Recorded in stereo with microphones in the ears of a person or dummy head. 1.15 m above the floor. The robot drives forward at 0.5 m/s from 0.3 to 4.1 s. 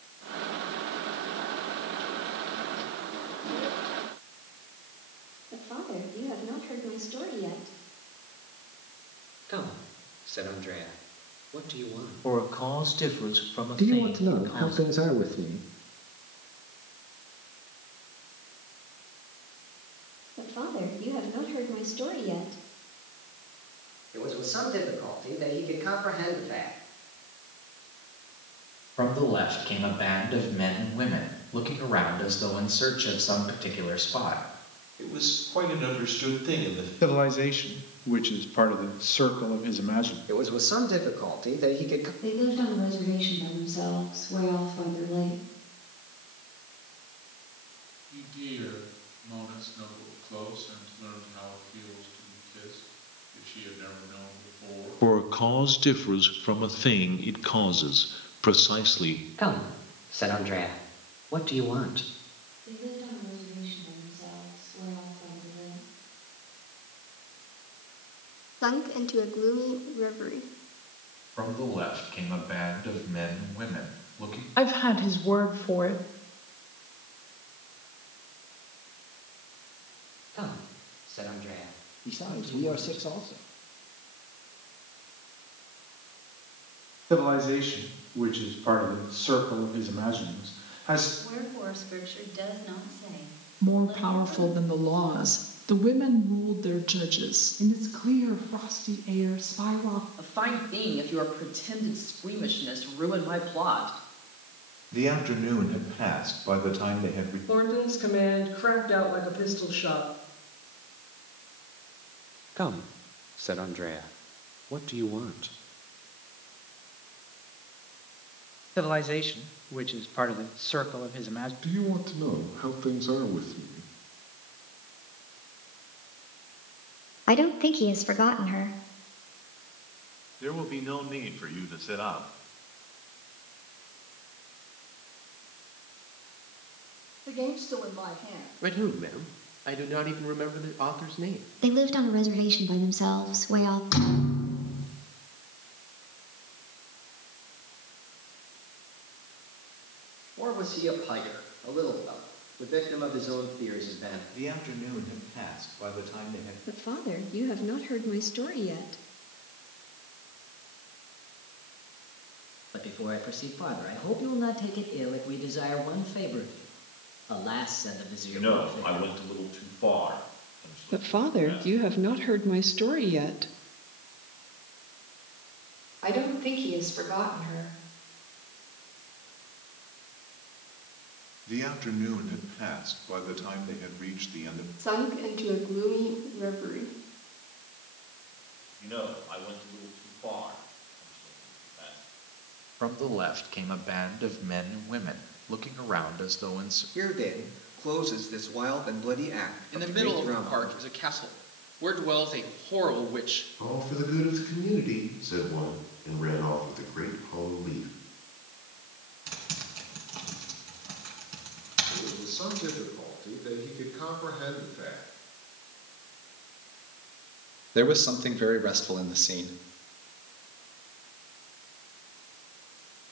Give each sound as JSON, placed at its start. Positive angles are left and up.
{"t": 5.5, "sound": "a woman speaking", "side_deg": -20, "distance_m": 3.5}
{"t": 9.5, "sound": "a man speaking", "side_deg": -55, "distance_m": 3.0}
{"t": 12.2, "sound": "a man speaking", "side_deg": 20, "distance_m": 1.5}
{"t": 13.8, "sound": "a man speaking", "side_deg": -55, "distance_m": 0.9}
{"t": 20.4, "sound": "a woman speaking", "side_deg": -35, "distance_m": 2.5}
{"t": 24.1, "sound": "a man speaking", "side_deg": -85, "distance_m": 7.5}
{"t": 29.0, "sound": "a man speaking", "side_deg": 25, "distance_m": 3.5}
{"t": 35.0, "sound": "a man speaking", "side_deg": -65, "distance_m": 3.0}
{"t": 37.0, "sound": "a man speaking", "side_deg": 45, "distance_m": 1.1}
{"t": 40.3, "sound": "a man speaking", "side_deg": -70, "distance_m": 1.4}
{"t": 42.2, "sound": "a woman speaking", "side_deg": 25, "distance_m": 7.0}
{"t": 48.1, "sound": "a man speaking", "side_deg": -65, "distance_m": 8.5}
{"t": 55.0, "sound": "a man speaking", "side_deg": 60, "distance_m": 0.5}
{"t": 59.4, "sound": "a man speaking", "side_deg": 10, "distance_m": 2.0}
{"t": 62.6, "sound": "a woman speaking", "side_deg": -60, "distance_m": 7.5}
{"t": 68.6, "sound": "a woman speaking", "side_deg": 80, "distance_m": 0.8}
{"t": 71.4, "sound": "a man speaking", "side_deg": -5, "distance_m": 6.0}
{"t": 74.6, "sound": "a woman speaking", "side_deg": 20, "distance_m": 1.5}
{"t": 80.3, "sound": "a man speaking", "side_deg": -85, "distance_m": 4.0}
{"t": 82.0, "sound": "a man speaking", "side_deg": 35, "distance_m": 0.9}
{"t": 87.1, "sound": "a man speaking", "side_deg": -25, "distance_m": 2.0}
{"t": 91.2, "sound": "a woman speaking", "side_deg": -65, "distance_m": 3.5}
{"t": 93.6, "sound": "a woman speaking", "side_deg": -70, "distance_m": 1.4}
{"t": 97.6, "sound": "a woman speaking", "side_deg": -65, "distance_m": 1.3}
{"t": 100.2, "sound": "a woman speaking", "side_deg": -15, "distance_m": 2.5}
{"t": 104.9, "sound": "a man speaking", "side_deg": -40, "distance_m": 1.9}
{"t": 107.5, "sound": "a woman speaking", "side_deg": 80, "distance_m": 2.0}
{"t": 112.6, "sound": "a man speaking", "side_deg": -10, "distance_m": 0.6}
{"t": 118.8, "sound": "a man speaking", "side_deg": 10, "distance_m": 0.8}
{"t": 121.6, "sound": "a man speaking", "side_deg": -60, "distance_m": 1.5}
{"t": 127.3, "sound": "a woman speaking", "side_deg": 40, "distance_m": 0.6}
{"t": 130.4, "sound": "a man speaking", "side_deg": -5, "distance_m": 1.4}
{"t": 137.3, "sound": "a woman speaking", "side_deg": -25, "distance_m": 2.0}
{"t": 138.6, "sound": "a man speaking", "side_deg": -40, "distance_m": 1.0}
{"t": 141.6, "sound": "a woman speaking", "side_deg": -70, "distance_m": 1.0}
{"t": 143.9, "sound": "a thud", "side_deg": 70, "distance_m": 5.5}
{"t": 150.4, "sound": "a man speaking", "side_deg": -75, "distance_m": 2.0}
{"t": 154.3, "sound": "a man speaking", "side_deg": -45, "distance_m": 3.0}
{"t": 156.7, "sound": "a woman speaking", "side_deg": 45, "distance_m": 1.1}
{"t": 162.7, "sound": "a man speaking", "side_deg": 60, "distance_m": 1.4}
{"t": 168.3, "sound": "a man speaking", "side_deg": 75, "distance_m": 1.9}
{"t": 170.9, "sound": "a woman speaking", "side_deg": -40, "distance_m": 0.7}
{"t": 176.0, "sound": "a woman speaking", "side_deg": -45, "distance_m": 4.0}
{"t": 181.5, "sound": "a man speaking", "side_deg": -50, "distance_m": 1.8}
{"t": 184.8, "sound": "a woman speaking", "side_deg": -10, "distance_m": 2.5}
{"t": 188.8, "sound": "a man speaking", "side_deg": -10, "distance_m": 5.0}
{"t": 192.8, "sound": "a man speaking", "side_deg": -85, "distance_m": 0.9}
{"t": 196.9, "sound": "a man speaking", "side_deg": -50, "distance_m": 2.0}
{"t": 199.7, "sound": "a man speaking", "side_deg": -45, "distance_m": 1.7}
{"t": 203.6, "sound": "a man speaking", "side_deg": 75, "distance_m": 3.5}
{"t": 209.3, "sound": "typing on a keyboard", "side_deg": -65, "distance_m": 2.5}
{"t": 211.9, "sound": "a man speaking", "side_deg": -75, "distance_m": 8.0}
{"t": 217.8, "sound": "a man speaking", "side_deg": -40, "distance_m": 1.2}